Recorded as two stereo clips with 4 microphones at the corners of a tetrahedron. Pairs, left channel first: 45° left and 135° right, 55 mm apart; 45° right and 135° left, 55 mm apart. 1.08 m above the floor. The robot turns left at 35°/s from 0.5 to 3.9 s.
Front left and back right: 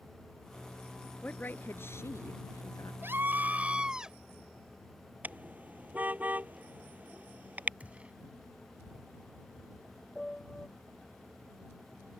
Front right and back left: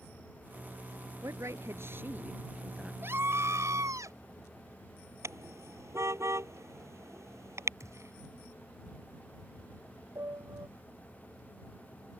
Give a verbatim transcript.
What right had she?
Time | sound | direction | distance
1.2 | a woman speaking | 110° left | ?
3.0 | a scream | straight behind | ?
5.2 | a car horn | 165° left | ?
7.8 | a gunshot | 160° left | ?
10.2 | a piano | 125° left | ?